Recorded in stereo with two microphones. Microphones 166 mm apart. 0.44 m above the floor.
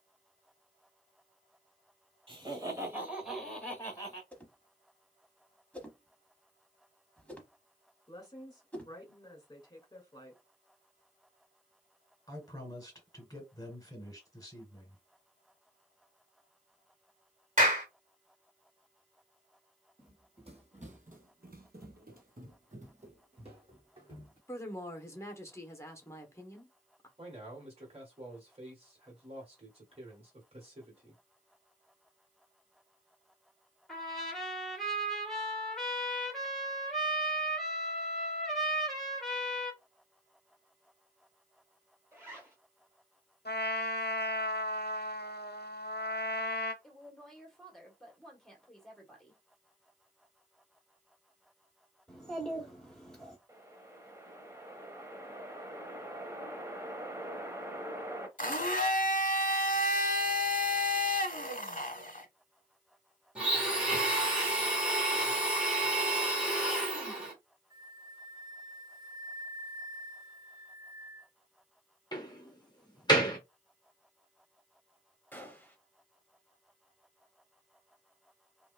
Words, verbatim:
Blessings brighten as they take their flight. I promised to get them finished this evening. Furthermore, His Majesty has asked my opinion. By now, Mister Caswell's face had lost its appearance of passivity. It will annoy your father, but one can't please everybody. I do.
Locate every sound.
2.3 s laughter: 30° right (ahead or behind), 1.6 m; by 4.2 s 25° left (ahead or behind), 1.5 m
4.3 s a whoosh: 10° left (ahead or behind), 0.8 m
8.1 s a woman speaking: 25° left (ahead or behind), 1.6 m
12.3 s a man speaking: 20° left (ahead or behind), 1.7 m
17.6 s a clap: 45° right (ahead or behind), 1.5 m
20.0 s running footsteps: 30° right (ahead or behind), 1.4 m; by 24.4 s 25° right (ahead or behind), 1.9 m
24.5 s a woman speaking: 15° left (ahead or behind), 0.8 m
27.2 s a man speaking: 35° right (ahead or behind), 1.6 m
33.9 s a trumpet: 5° left (ahead or behind), 1.5 m
42.1 s a zipper: 20° right (ahead or behind), 1.9 m
43.5 s a trumpet: 70° left (ahead or behind), 0.6 m
46.8 s a woman speaking: 5° left (ahead or behind), 1.4 m
52.1 s a child speaking: 5° left (ahead or behind), 1.2 m
53.5 s a whoosh: 15° right (ahead or behind), 0.8 m
58.4 s a blender: 50° left (ahead or behind), 0.6 m
63.4 s a blender: 5° right (ahead or behind), 1.7 m
67.7 s a flute: 30° right (ahead or behind), 1.9 m
72.1 s a door slam: 25° left (ahead or behind), 0.9 m
75.3 s a gunshot: 10° left (ahead or behind), 0.9 m